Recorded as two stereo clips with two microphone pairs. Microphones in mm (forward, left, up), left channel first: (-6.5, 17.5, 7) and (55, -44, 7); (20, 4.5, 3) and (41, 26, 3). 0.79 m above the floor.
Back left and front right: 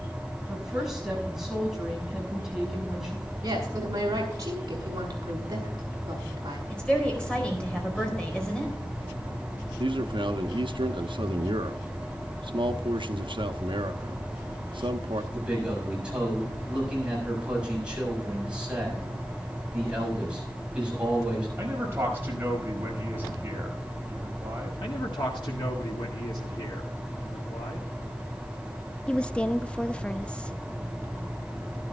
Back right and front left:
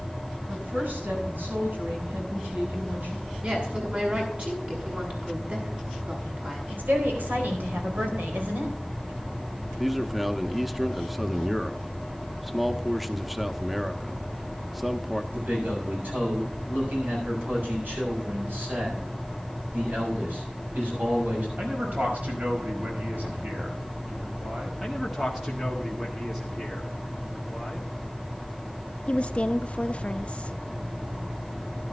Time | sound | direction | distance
0.5 | a woman speaking | 40° left | 6 m
3.4 | a woman speaking | straight ahead | 6 m
6.7 | a woman speaking | 55° left | 4.5 m
9.8 | a man speaking | 40° right | 1.0 m
15.3 | a man speaking | 35° left | 6.5 m
21.6 | a man speaking | 20° left | 4.5 m
24.8 | a man speaking | 130° left | 1.6 m
29.1 | a woman speaking | 150° right | 0.6 m